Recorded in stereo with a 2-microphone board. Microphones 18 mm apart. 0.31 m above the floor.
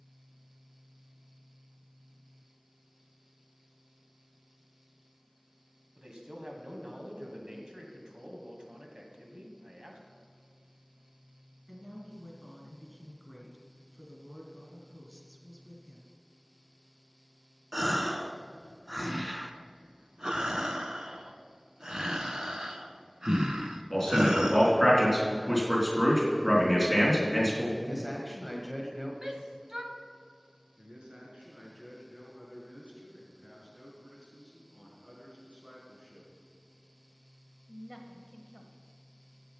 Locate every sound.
6.0 s a man speaking: 55° right (ahead or behind), 2 m
11.7 s a woman speaking: 5° left (ahead or behind), 2.5 m
17.7 s a gasp: 35° right (ahead or behind), 0.7 m
23.9 s a man speaking: 10° left (ahead or behind), 3.5 m
27.7 s a man speaking: centre (ahead or behind), 1.8 m
29.2 s a shout: 35° right (ahead or behind), 1.5 m
30.8 s a man speaking: 60° right (ahead or behind), 3.5 m
37.7 s a woman speaking: 20° right (ahead or behind), 1.0 m